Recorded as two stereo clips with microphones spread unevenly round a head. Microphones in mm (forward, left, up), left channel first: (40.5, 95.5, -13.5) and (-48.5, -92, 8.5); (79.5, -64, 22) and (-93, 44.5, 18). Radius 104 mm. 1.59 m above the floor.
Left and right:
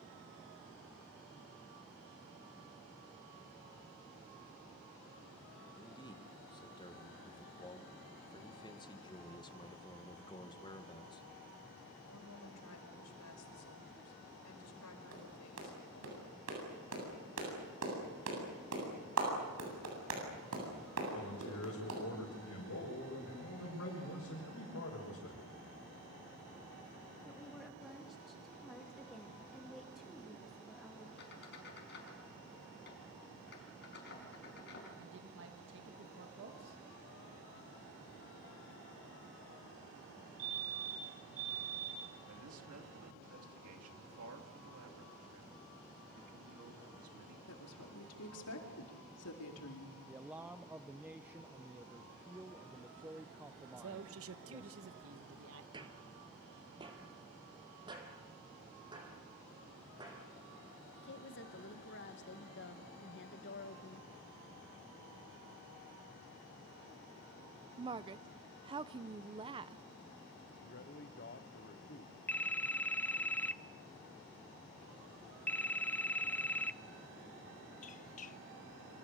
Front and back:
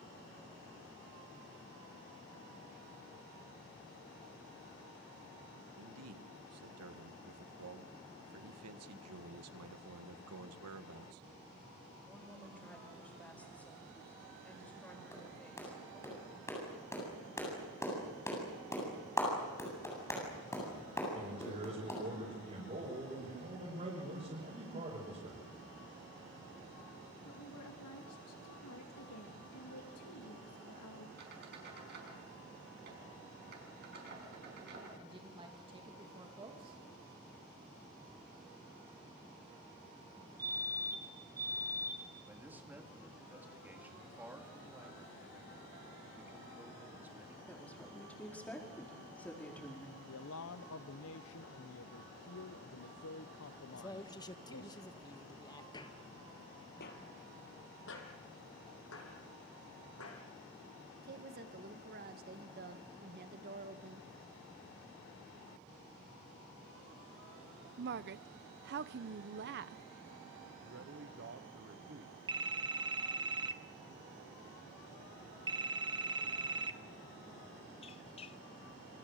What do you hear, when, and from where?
5.8 s a man speaking: 135° left, 1.7 m
12.1 s a woman speaking: 50° left, 5.5 m
15.1 s a clap: 110° right, 8 m
21.1 s a man speaking: 90° left, 6.5 m
27.2 s a woman speaking: 25° right, 3 m
31.2 s a squeak: 105° left, 6 m
35.0 s a woman speaking: 145° right, 2.5 m
40.4 s a fire alarm: 140° right, 6.5 m
42.3 s a man speaking: 130° right, 3 m
47.5 s a woman speaking: 50° left, 4.5 m
50.1 s a man speaking: 35° right, 0.6 m
53.8 s a man speaking: 105° right, 1.4 m
55.7 s footsteps: 85° right, 1.8 m; by 60.2 s 45° right, 6 m
61.0 s a woman speaking: 100° left, 1.7 m
67.8 s a woman speaking: straight behind, 0.7 m
70.6 s a man speaking: 110° left, 0.9 m
72.3 s a phone ringing: 150° left, 0.7 m
77.8 s a squeak: 20° left, 0.5 m